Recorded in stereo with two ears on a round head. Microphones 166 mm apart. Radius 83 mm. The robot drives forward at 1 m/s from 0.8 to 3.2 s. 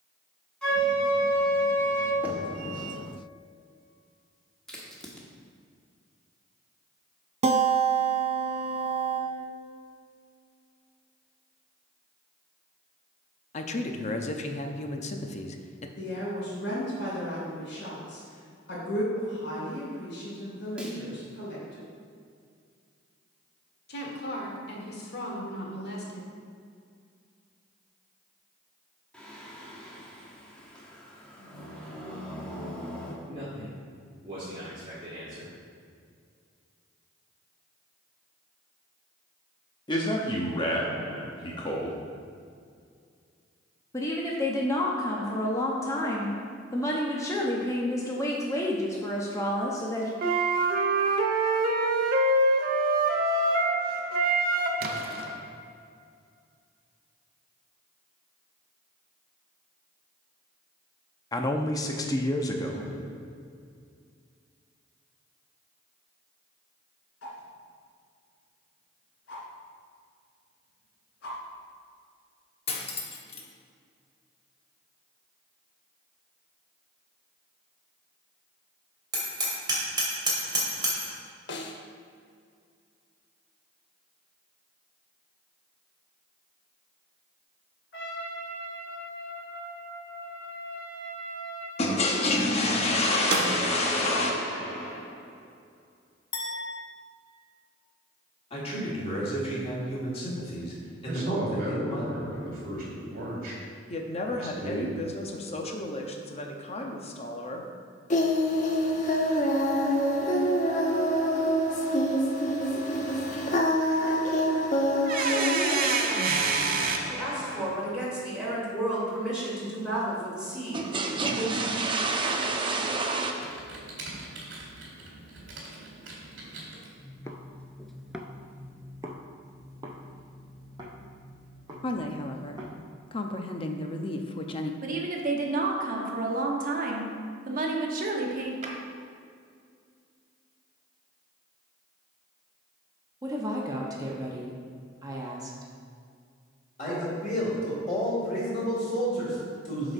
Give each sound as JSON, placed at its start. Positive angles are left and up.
{"t": 0.6, "sound": "a flute", "side_deg": 5, "distance_m": 2.5}
{"t": 2.2, "sound": "knocking", "side_deg": -10, "distance_m": 0.8}
{"t": 4.7, "sound": "a crack", "side_deg": 5, "distance_m": 1.1}
{"t": 7.4, "sound": "a guitar", "side_deg": -40, "distance_m": 1.2}
{"t": 13.5, "sound": "a man speaking", "side_deg": 40, "distance_m": 0.6}
{"t": 16.0, "sound": "a woman speaking", "side_deg": 65, "distance_m": 3.0}
{"t": 20.8, "sound": "a snare drum", "side_deg": -5, "distance_m": 1.2}
{"t": 23.9, "sound": "a woman speaking", "side_deg": 60, "distance_m": 1.7}
{"t": 29.1, "sound": "singing", "side_deg": 5, "distance_m": 1.4}
{"t": 33.2, "sound": "a man speaking", "side_deg": -30, "distance_m": 2.0}
{"t": 39.9, "sound": "a man speaking", "side_deg": 25, "distance_m": 0.9}
{"t": 43.9, "sound": "a woman speaking", "side_deg": 15, "distance_m": 0.8}
{"t": 50.2, "sound": "a flute", "side_deg": -50, "distance_m": 0.8}
{"t": 54.8, "sound": "a splash", "side_deg": -50, "distance_m": 0.7}
{"t": 61.3, "sound": "a man speaking", "side_deg": 20, "distance_m": 0.6}
{"t": 67.2, "sound": "a whoosh", "side_deg": 75, "distance_m": 2.0}
{"t": 72.7, "sound": "cutlery clinking", "side_deg": 30, "distance_m": 0.8}
{"t": 79.1, "sound": "hammering", "side_deg": -25, "distance_m": 2.5}
{"t": 81.5, "sound": "a snare drum", "side_deg": 60, "distance_m": 0.7}
{"t": 87.9, "sound": "a trumpet", "side_deg": 60, "distance_m": 3.0}
{"t": 91.8, "sound": "a toilet flushing", "side_deg": 35, "distance_m": 0.9}
{"t": 93.3, "sound": "a snare drum", "side_deg": -60, "distance_m": 0.9}
{"t": 96.3, "sound": "a clink", "side_deg": 25, "distance_m": 1.0}
{"t": 98.5, "sound": "a man speaking", "side_deg": 30, "distance_m": 2.0}
{"t": 101.0, "sound": "a man speaking", "side_deg": -55, "distance_m": 2.5}
{"t": 103.9, "sound": "a woman speaking", "side_deg": 35, "distance_m": 0.7}
{"t": 108.1, "sound": "singing", "side_deg": 40, "distance_m": 0.9}
{"t": 115.1, "sound": "a squeak", "side_deg": -50, "distance_m": 0.7}
{"t": 117.1, "sound": "a woman speaking", "side_deg": -5, "distance_m": 2.5}
{"t": 120.7, "sound": "a toilet flushing", "side_deg": -25, "distance_m": 0.5}
{"t": 123.4, "sound": "typing on a keyboard", "side_deg": -70, "distance_m": 2.0}
{"t": 127.0, "sound": "footsteps", "side_deg": 20, "distance_m": 0.7}
{"t": 131.8, "sound": "a woman speaking", "side_deg": 30, "distance_m": 0.6}
{"t": 134.8, "sound": "a woman speaking", "side_deg": -45, "distance_m": 1.0}
{"t": 138.6, "sound": "a drawer", "side_deg": -40, "distance_m": 1.1}
{"t": 143.2, "sound": "a woman speaking", "side_deg": -20, "distance_m": 1.0}
{"t": 146.8, "sound": "a man speaking", "side_deg": 40, "distance_m": 2.5}